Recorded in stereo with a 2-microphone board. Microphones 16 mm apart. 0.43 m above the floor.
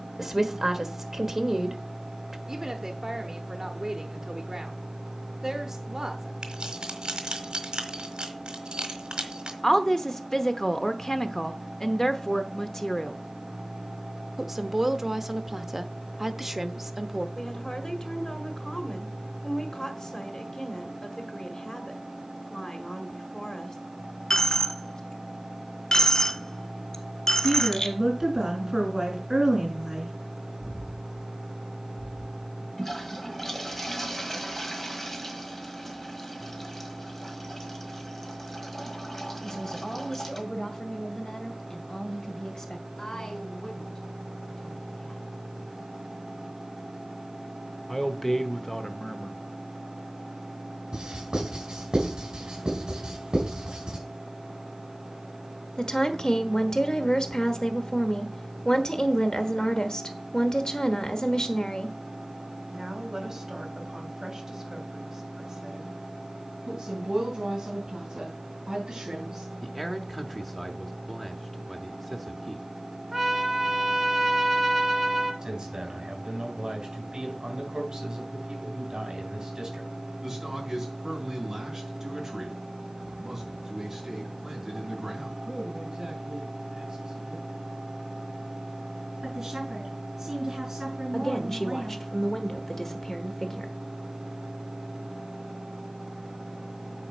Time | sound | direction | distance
0.2 | a woman speaking | 25° right (ahead or behind) | 1.3 m
2.5 | a woman speaking | 35° right (ahead or behind) | 0.8 m
6.4 | keys jangling | 70° right (ahead or behind) | 1.6 m
9.6 | a woman speaking | 25° left (ahead or behind) | 0.8 m
14.4 | a woman speaking | 20° right (ahead or behind) | 0.8 m
17.4 | a woman speaking | 45° left (ahead or behind) | 1.5 m
24.3 | a dropped coin | 55° left (ahead or behind) | 1.0 m
27.4 | a woman speaking | 20° right (ahead or behind) | 4.5 m
30.6 | breathing | 70° left (ahead or behind) | 3.5 m
32.8 | a toilet flushing | 20° left (ahead or behind) | 1.5 m
39.4 | a woman speaking | 35° left (ahead or behind) | 1.7 m
43.0 | a woman speaking | 45° left (ahead or behind) | 3 m
47.9 | a man speaking | 25° left (ahead or behind) | 0.9 m
50.9 | writing | 50° right (ahead or behind) | 4 m
55.8 | a woman speaking | 45° left (ahead or behind) | 1.1 m
62.7 | a woman speaking | 25° right (ahead or behind) | 3 m
66.7 | a woman speaking | 55° right (ahead or behind) | 4.5 m
69.6 | a man speaking | 10° left (ahead or behind) | 0.8 m
73.1 | a trumpet | 10° right (ahead or behind) | 1.3 m
75.4 | a man speaking | 50° right (ahead or behind) | 4 m
80.2 | a man speaking | 20° right (ahead or behind) | 3.5 m
85.5 | a man speaking | 55° right (ahead or behind) | 5 m
89.2 | a woman speaking | 25° right (ahead or behind) | 6 m
91.1 | a woman speaking | 25° left (ahead or behind) | 1.3 m